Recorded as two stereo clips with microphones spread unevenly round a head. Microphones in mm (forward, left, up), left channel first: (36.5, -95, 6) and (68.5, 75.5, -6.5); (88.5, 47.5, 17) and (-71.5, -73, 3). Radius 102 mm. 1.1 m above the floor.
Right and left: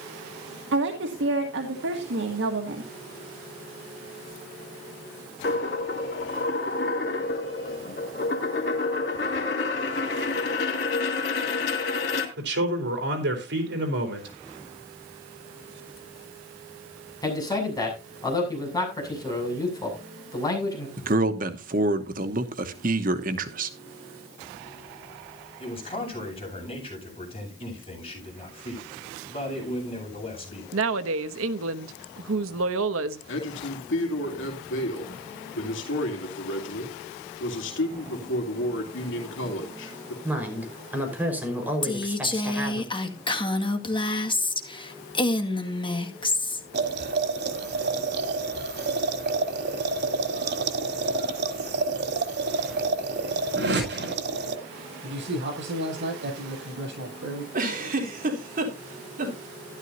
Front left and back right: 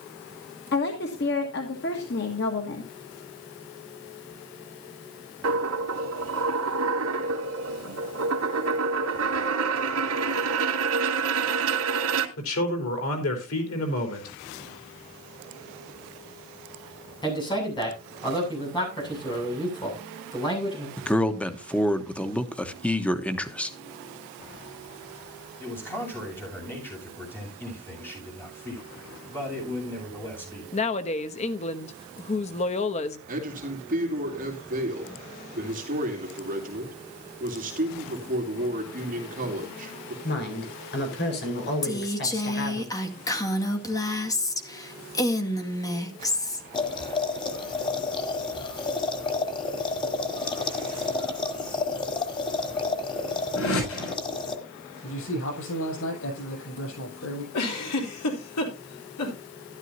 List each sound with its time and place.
0.7 s a woman speaking: 75° left, 1.7 m
5.4 s a dropped coin: 135° right, 2.5 m
12.4 s a man speaking: 65° left, 4 m
17.2 s a man speaking: 30° right, 7.5 m
21.0 s a man speaking: 120° left, 1.0 m
25.6 s a man speaking: 45° right, 8.5 m
30.7 s a woman speaking: 95° left, 0.9 m
33.3 s a man speaking: 95° right, 2.5 m
40.2 s a woman speaking: straight ahead, 5 m
41.8 s a woman speaking: 35° right, 2 m
46.7 s boiling: 100° left, 1.5 m
53.6 s a whoosh: 60° left, 8.5 m
55.0 s a man speaking: 65° left, 8.5 m
57.5 s a giggle: 40° left, 3.5 m